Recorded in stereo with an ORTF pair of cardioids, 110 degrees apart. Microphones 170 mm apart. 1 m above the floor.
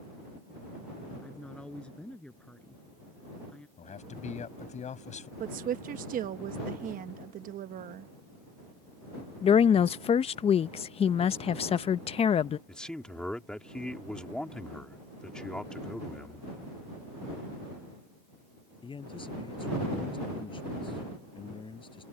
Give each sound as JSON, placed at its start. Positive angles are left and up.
{"t": 1.2, "sound": "a woman speaking", "azimuth_deg": 5}
{"t": 3.8, "sound": "a man speaking", "azimuth_deg": 45}
{"t": 5.4, "sound": "a woman speaking", "azimuth_deg": -55}
{"t": 9.4, "sound": "a woman speaking", "azimuth_deg": 35}
{"t": 12.7, "sound": "a man speaking", "azimuth_deg": 5}
{"t": 18.8, "sound": "a man speaking", "azimuth_deg": 30}